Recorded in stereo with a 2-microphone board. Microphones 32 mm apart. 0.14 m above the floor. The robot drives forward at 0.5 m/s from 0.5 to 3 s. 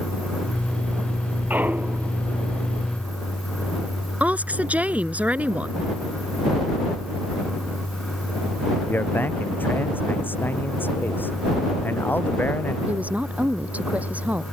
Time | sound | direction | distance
1.5 | a clunk | 55° right (ahead or behind) | ?
4.2 | a woman speaking | 45° right (ahead or behind) | ?
8.9 | a man speaking | 70° left (ahead or behind) | ?
12.9 | a woman speaking | 45° right (ahead or behind) | ?